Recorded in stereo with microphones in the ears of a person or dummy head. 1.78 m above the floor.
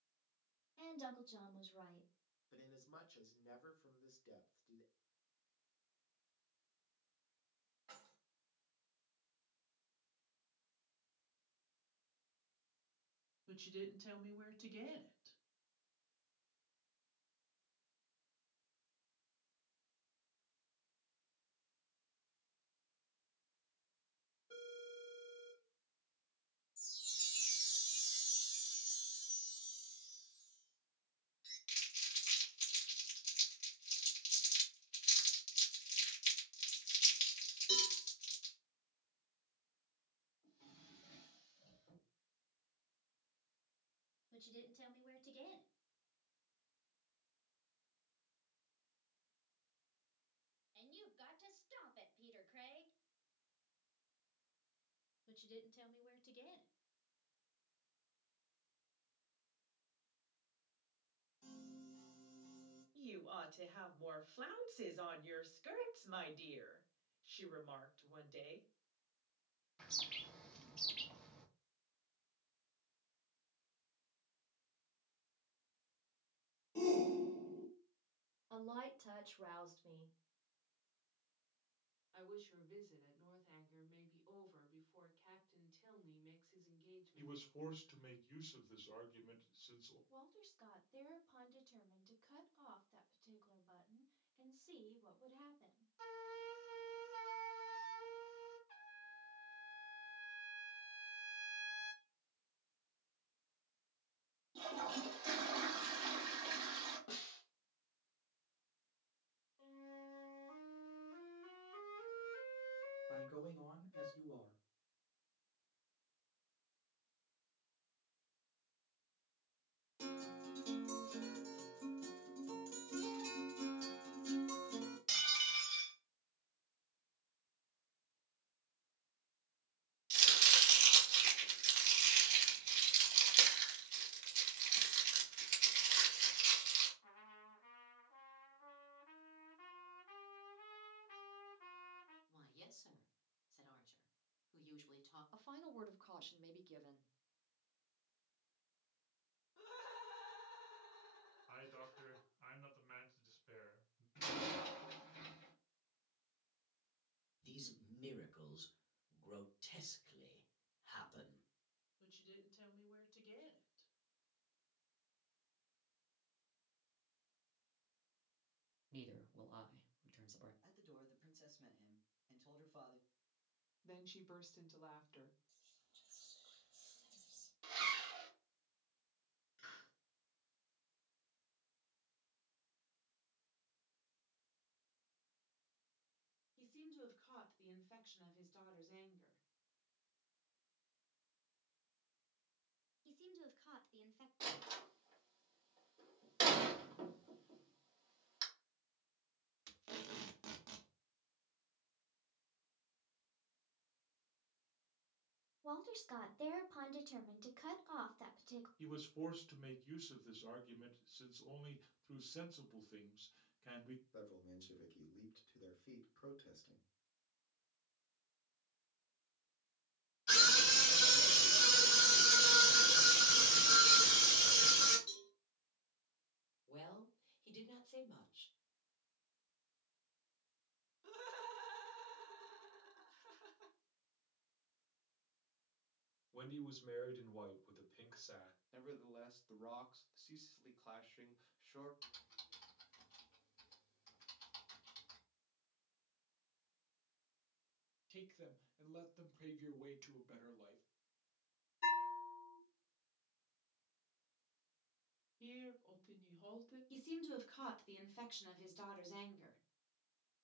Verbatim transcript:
And Uncle John was right. But inasmuch as never from this depth did But you didn't tell me where to get it. But you didn't tell me where to get it. And you've got to stop it, Peter Craig. But you didn't tell me where to get it. You ought to have more flounces on your skirts, my dear, she remarked one day. A light touch roused me. I wish your visit at Northanger may be over before Captain Tilney makes his engagement. He was forced to make use of this argument since Walter Scott thereupon determined to cut off that particular button and see what would happen. By going on as you are. Why, yes, sir, said Archer, who usually talked. A final word of caution may be given. Hi, Doctor. I'm not the man to despair. These miracles grotesquely happen. But you didn't tell me where to get it. Neither will I, returns the bride. At the door, the princess met him and told her father. Then she burst into laughter. He seemed to have caught the infection of his daughter's anger. He seemed to have caught the infection. Walter Scott thereupon determined to cut off that particular. He was forced to make use of this argument since only through sensible things can we. Several Mensheviki leaped to their feet, protesting. Well, he did not say much. Wendy was married in white with a pink sash. Nevertheless, the rocks, ceaselessly clashing, short. Take them and let them pave your way to a better life. Here, Ottigny halted. He seemed to have caught the infection of his daughter's anger.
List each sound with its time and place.
0.8 s a woman speaking: 20° left (ahead or behind), 0.9 m
2.5 s a man speaking: 65° left (ahead or behind), 0.6 m
7.9 s keys jangling: 30° right (ahead or behind), 1.5 m
13.5 s a woman speaking: 65° right (ahead or behind), 1.0 m
24.5 s a phone ringing: 30° left (ahead or behind), 1.6 m
26.8 s a chime: 70° left (ahead or behind), 0.9 m
31.7 s crumpling: 35° left (ahead or behind), 1.0 m
37.7 s a cowbell: 55° left (ahead or behind), 1.3 m
40.4 s a drawer: 35° left (ahead or behind), 1.6 m
44.3 s a woman speaking: 40° left (ahead or behind), 1.7 m
50.8 s a woman speaking: 30° right (ahead or behind), 1.2 m
55.3 s a woman speaking: 40° left (ahead or behind), 0.6 m
61.4 s a piano: 40° left (ahead or behind), 1.6 m
63.0 s a woman speaking: 65° right (ahead or behind), 0.8 m
69.8 s a bird: centre (ahead or behind), 0.5 m
76.8 s a shout: 10° left (ahead or behind), 1.2 m
78.5 s a woman speaking: 30° right (ahead or behind), 0.6 m
82.1 s a woman speaking: 30° right (ahead or behind), 1.4 m
87.2 s a man speaking: 20° left (ahead or behind), 1.2 m
90.1 s a woman speaking: 20° right (ahead or behind), 1.0 m
96.0 s a flute: 80° right, 0.7 m
98.7 s a trumpet: 35° left (ahead or behind), 1.0 m
104.5 s a toilet flushing: 25° right (ahead or behind), 0.6 m
107.1 s a snare drum: 75° left (ahead or behind), 0.6 m
109.6 s a flute: 70° left (ahead or behind), 0.7 m
113.1 s a man speaking: 65° left (ahead or behind), 0.7 m
120.0 s a guitar: 15° right (ahead or behind), 0.9 m
125.1 s dishes clattering: 5° right (ahead or behind), 1.4 m
130.1 s chopping: 45° right (ahead or behind), 0.8 m
137.0 s a trumpet: 40° left (ahead or behind), 0.8 m
142.3 s a woman speaking: 65° left (ahead or behind), 0.9 m
145.3 s a woman speaking: 60° right (ahead or behind), 0.5 m
149.6 s laughter: 70° left (ahead or behind), 0.6 m
151.5 s a man speaking: 55° right (ahead or behind), 1.0 m
154.2 s a door slam: 50° left (ahead or behind), 1.1 m
157.4 s a man speaking: 45° left (ahead or behind), 1.5 m
162.0 s a woman speaking: 75° left (ahead or behind), 1.0 m
168.9 s a man speaking: 70° right (ahead or behind), 0.9 m
170.6 s a man speaking: 25° right (ahead or behind), 1.4 m
173.8 s a woman speaking: 15° left (ahead or behind), 0.8 m
175.5 s whispering: 50° right (ahead or behind), 0.7 m
177.6 s a zipper: 25° right (ahead or behind), 0.9 m
179.6 s a hiss: 55° left (ahead or behind), 0.9 m
186.6 s a woman speaking: 25° left (ahead or behind), 1.2 m
193.1 s a woman speaking: 80° right, 0.7 m
194.4 s a door slam: 30° right (ahead or behind), 1.0 m
199.7 s tape being pulled: 65° right (ahead or behind), 0.5 m
205.6 s a woman speaking: 20° right (ahead or behind), 0.5 m
208.8 s a man speaking: 10° right (ahead or behind), 0.8 m
214.1 s a man speaking: 55° left (ahead or behind), 1.0 m
220.3 s a scream: 45° left (ahead or behind), 1.5 m
225.1 s a cowbell: 45° left (ahead or behind), 1.4 m
226.7 s a woman speaking: 40° left (ahead or behind), 1.4 m
231.0 s laughter: 85° right, 0.7 m
236.3 s a man speaking: 25° left (ahead or behind), 1.4 m
238.7 s a man speaking: centre (ahead or behind), 0.8 m
242.0 s typing on a keyboard: 45° left (ahead or behind), 1.3 m
248.1 s a man speaking: 35° right (ahead or behind), 0.7 m
251.8 s a bell: 65° left (ahead or behind), 0.6 m
255.4 s a woman speaking: 10° left (ahead or behind), 1.0 m
256.9 s a woman speaking: 30° left (ahead or behind), 1.2 m